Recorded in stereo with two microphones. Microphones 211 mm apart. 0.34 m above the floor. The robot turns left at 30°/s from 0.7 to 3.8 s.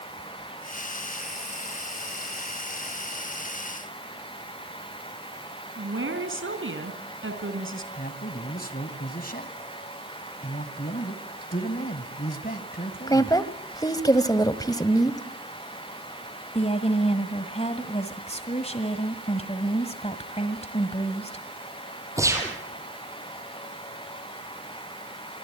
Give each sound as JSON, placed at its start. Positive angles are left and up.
{"t": 5.8, "sound": "a woman speaking", "side_deg": -70, "distance_m": 3.5}
{"t": 8.0, "sound": "a man speaking", "side_deg": 45, "distance_m": 2.5}
{"t": 13.1, "sound": "a woman speaking", "side_deg": 15, "distance_m": 1.5}
{"t": 16.6, "sound": "a woman speaking", "side_deg": 30, "distance_m": 1.8}
{"t": 22.2, "sound": "a gunshot", "side_deg": -15, "distance_m": 4.5}